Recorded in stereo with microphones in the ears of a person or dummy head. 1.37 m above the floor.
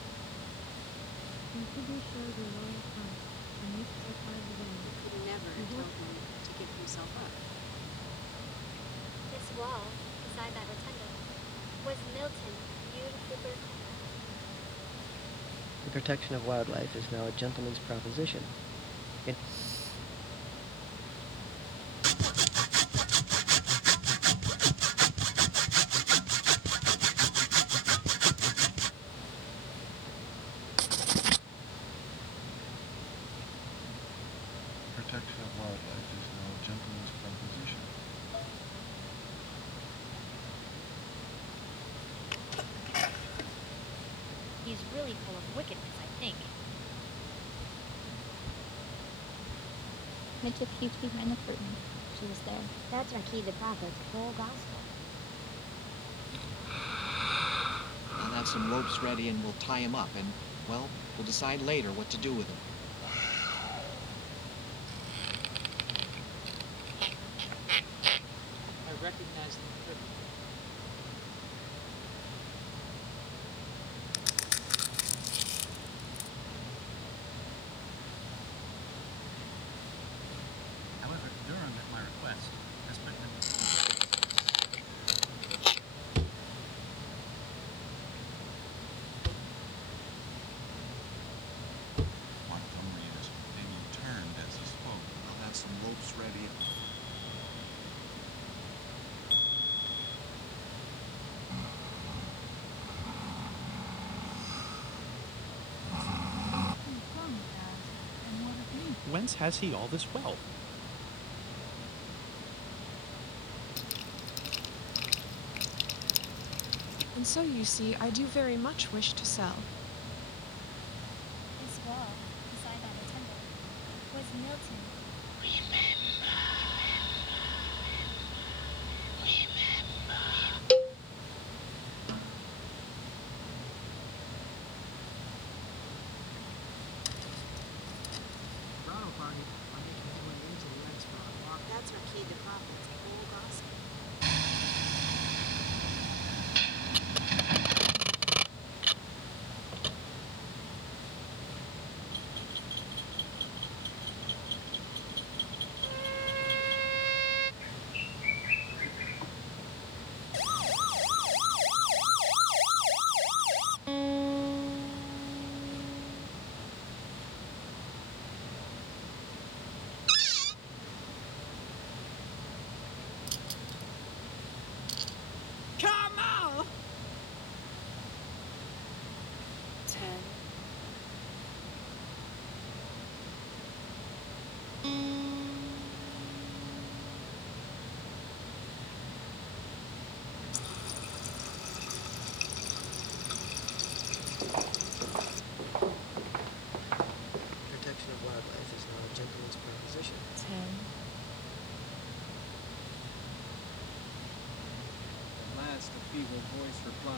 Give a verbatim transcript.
Enkidu showed a loyal heart and wished to find again. He could never tell him to give himself up. This wall, beside that rotunda, was Milton beautiful bird. The protection of wildlife is now a gentleman's proposition. It protection of wildlife is now a gentleman's proposition. He's really full of wickedness, I think. I took Hugh behind the curtain. She was there. That's Rakhi the Prophet's full gospel. I'll have some ropes ready and we'll tie him up and, well, we'll decide later what to do with him. I recognize the curtain. Ready. Whence has he all this wealth? And so you see, I do very much wish to sell. This wall, beside that rotunda, was Milton. That's Rakhi the Prophet's whole gospel. Feeble voice replied.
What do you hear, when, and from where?
1.5 s a woman speaking: 25° left (ahead or behind)
4.8 s a woman speaking: 85° left
9.3 s a woman speaking: centre (ahead or behind)
15.9 s a man speaking: 5° right (ahead or behind)
19.4 s a hiss: 15° right (ahead or behind)
22.0 s sawing: 60° right (ahead or behind)
30.8 s writing: 65° right (ahead or behind)
34.9 s a man speaking: 10° left (ahead or behind)
38.3 s dishes clattering: 60° left (ahead or behind)
42.3 s a sneeze: 45° left (ahead or behind)
44.6 s a woman speaking: 10° right (ahead or behind)
47.6 s a whoosh: 30° right (ahead or behind)
50.4 s a woman speaking: 25° left (ahead or behind)
52.9 s a woman speaking: 25° right (ahead or behind)
56.3 s breathing: centre (ahead or behind)
58.2 s a man speaking: 35° left (ahead or behind)
63.0 s a scream: 20° left (ahead or behind)
64.9 s a squeak: 45° right (ahead or behind)
68.8 s a woman speaking: 25° right (ahead or behind)
74.1 s a crack: 60° left (ahead or behind)
81.0 s a man speaking: 80° right
83.4 s a squeak: 30° left (ahead or behind)
86.2 s a thud: 45° right (ahead or behind)
92.5 s a man speaking: 70° right (ahead or behind)
95.2 s a man speaking: 85° right
96.6 s a chime: 15° left (ahead or behind)
101.5 s snoring: 15° right (ahead or behind)
106.8 s a woman speaking: 55° left (ahead or behind)
109.1 s a man speaking: 30° right (ahead or behind)
113.8 s dripping: 40° left (ahead or behind)
117.2 s a woman speaking: 70° left (ahead or behind)
121.6 s a woman speaking: 35° left (ahead or behind)
125.0 s whispering: 25° left (ahead or behind)
130.7 s a cowbell: 10° left (ahead or behind)
132.1 s a snare drum: 75° right (ahead or behind)
137.1 s tapping: 80° left
138.8 s a man speaking: 80° left
141.7 s a woman speaking: 75° right (ahead or behind)
144.2 s hammering: 55° right (ahead or behind)
146.9 s tape being pulled: 10° right (ahead or behind)
152.1 s a bell: 20° right (ahead or behind)
155.8 s a trumpet: 65° right (ahead or behind)
157.6 s a bird: 40° left (ahead or behind)
160.3 s a siren: 75° left (ahead or behind); by 163.8 s 60° left (ahead or behind)
163.9 s a guitar: 5° right (ahead or behind)
170.1 s a cupboard door: 55° right (ahead or behind)
173.3 s keys jangling: 30° right (ahead or behind)
175.8 s a shout: 40° left (ahead or behind)
179.9 s a woman speaking: 15° left (ahead or behind)
184.8 s a guitar: 35° right (ahead or behind)
190.5 s a running tap: 85° left
194.4 s footsteps: 30° right (ahead or behind); by 197.5 s 45° right (ahead or behind)
197.6 s a man speaking: 80° left
200.4 s a woman speaking: 10° right (ahead or behind)
205.4 s a man speaking: 70° left (ahead or behind)